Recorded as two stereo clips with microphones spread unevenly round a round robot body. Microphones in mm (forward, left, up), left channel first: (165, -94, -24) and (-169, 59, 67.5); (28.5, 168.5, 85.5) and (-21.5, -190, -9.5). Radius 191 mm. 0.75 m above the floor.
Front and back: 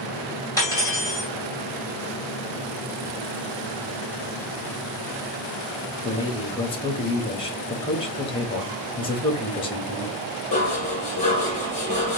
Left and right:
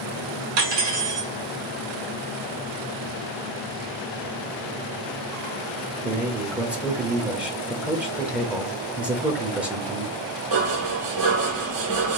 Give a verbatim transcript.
The lady who had spoken English approached the table as if looking for something.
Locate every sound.
0.6 s cutlery clinking: 105° right, 1.6 m
6.0 s a man speaking: 45° right, 0.7 m
10.5 s dishes clattering: 70° right, 1.6 m